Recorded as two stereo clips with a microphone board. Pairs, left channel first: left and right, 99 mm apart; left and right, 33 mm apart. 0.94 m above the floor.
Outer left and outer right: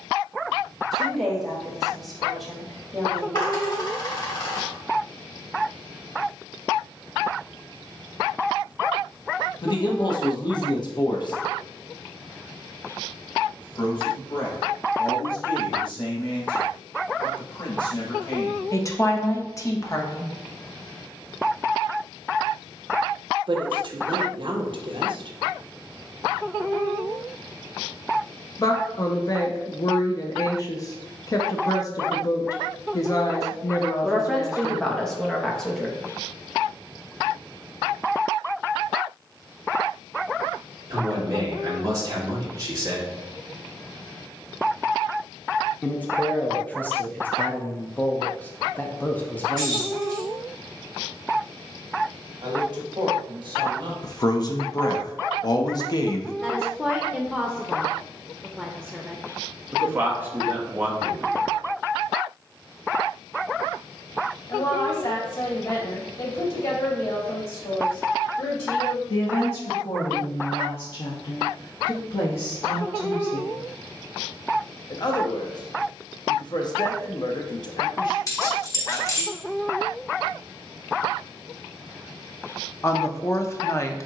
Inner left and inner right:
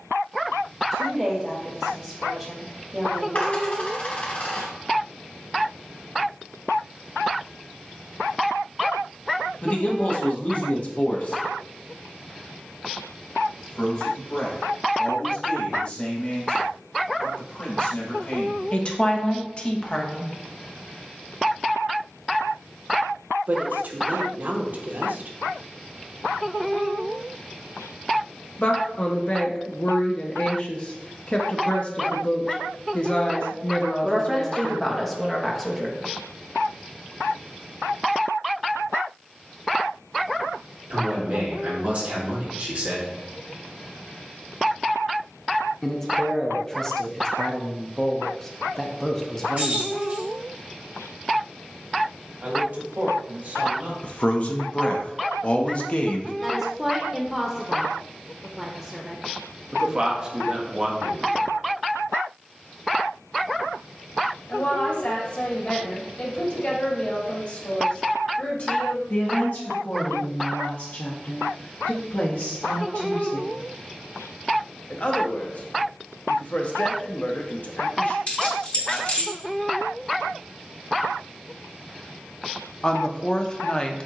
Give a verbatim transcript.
Two days after this misfortune, there was But the impulse was losing its force. Frozen breath always gave the same answer, but the prince never came. A twilight tea party. But it's too late now to guess. Buck on the bank, worried and anxious, kept abreast of the boat, his eyes never off. What our friends think about us when our backs are turned. Come what may, I must have money, she said. In its barrel, trusted, its battling bulwarks, that boat was vain. I looked to port and saw nothing. Frozen breath always gave. That is quite impossible, replied the servant. But the fox did not want me. And while I sat studying better, they put together a meal from the stores. Routine. The events recorded in the last chapter took place on Tuesday. In other words, you prefer death and murder due to action. On the fourth night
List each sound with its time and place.
0.9 s a woman speaking: centre (ahead or behind), 2 m
3.4 s a dropped coin: 45° left (ahead or behind), 2 m
9.6 s a man speaking: 50° left (ahead or behind), 0.9 m
13.6 s a man speaking: 50° left (ahead or behind), 1.8 m
18.7 s a woman speaking: 35° left (ahead or behind), 0.8 m
23.5 s a woman speaking: 55° right (ahead or behind), 1.0 m
28.6 s a woman speaking: 35° left (ahead or behind), 0.6 m
34.0 s a woman speaking: 5° left (ahead or behind), 1.1 m
40.9 s a man speaking: 35° right (ahead or behind), 2 m
45.8 s a man speaking: 15° left (ahead or behind), 0.6 m
49.6 s keys jangling: 40° right (ahead or behind), 2 m
52.4 s a man speaking: 50° right (ahead or behind), 1.7 m
54.0 s a man speaking: 45° left (ahead or behind), 0.6 m
56.4 s a woman speaking: centre (ahead or behind), 0.6 m
59.7 s a man speaking: 20° right (ahead or behind), 1.0 m
64.5 s a woman speaking: 55° left (ahead or behind), 2.5 m
69.1 s a woman speaking: 75° left (ahead or behind), 1.0 m
74.9 s a man speaking: 45° left (ahead or behind), 0.7 m
78.3 s keys jangling: 35° left (ahead or behind), 1.4 m
82.8 s a woman speaking: 30° left (ahead or behind), 0.6 m